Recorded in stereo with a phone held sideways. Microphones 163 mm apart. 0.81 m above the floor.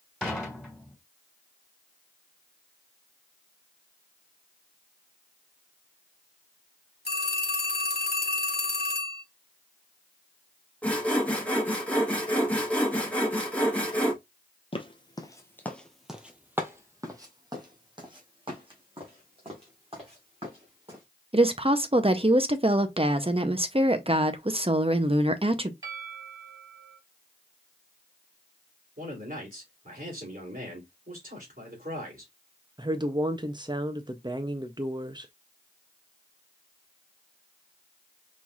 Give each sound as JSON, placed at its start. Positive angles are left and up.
{"t": 0.2, "sound": "dishes clattering", "side_deg": 0, "distance_m": 1.8}
{"t": 7.0, "sound": "a phone ringing", "side_deg": 80, "distance_m": 1.7}
{"t": 10.8, "sound": "sawing", "side_deg": 10, "distance_m": 1.2}
{"t": 14.7, "sound": "footsteps", "side_deg": 35, "distance_m": 0.9}
{"t": 21.3, "sound": "a woman speaking", "side_deg": -35, "distance_m": 0.6}
{"t": 25.8, "sound": "a bell", "side_deg": -20, "distance_m": 2.5}
{"t": 29.0, "sound": "a man speaking", "side_deg": -60, "distance_m": 3.0}
{"t": 32.8, "sound": "a woman speaking", "side_deg": -25, "distance_m": 0.5}